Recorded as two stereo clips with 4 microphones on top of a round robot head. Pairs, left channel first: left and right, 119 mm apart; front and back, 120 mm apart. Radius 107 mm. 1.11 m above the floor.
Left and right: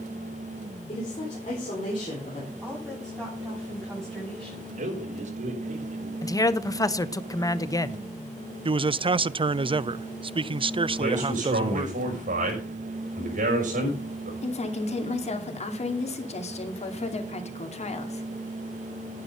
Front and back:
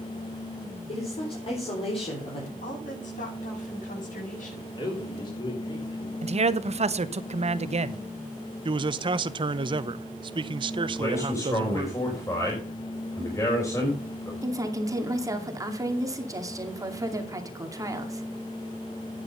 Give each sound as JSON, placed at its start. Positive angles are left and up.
{"t": 0.9, "sound": "a man speaking", "azimuth_deg": 40, "distance_m": 4.0}
{"t": 2.6, "sound": "a woman speaking", "azimuth_deg": 5, "distance_m": 8.5}
{"t": 4.7, "sound": "a man speaking", "azimuth_deg": -60, "distance_m": 3.5}
{"t": 6.2, "sound": "a man speaking", "azimuth_deg": 150, "distance_m": 1.0}
{"t": 8.7, "sound": "a man speaking", "azimuth_deg": -135, "distance_m": 0.6}
{"t": 10.9, "sound": "a man speaking", "azimuth_deg": -70, "distance_m": 5.5}
{"t": 14.4, "sound": "a woman speaking", "azimuth_deg": 115, "distance_m": 2.5}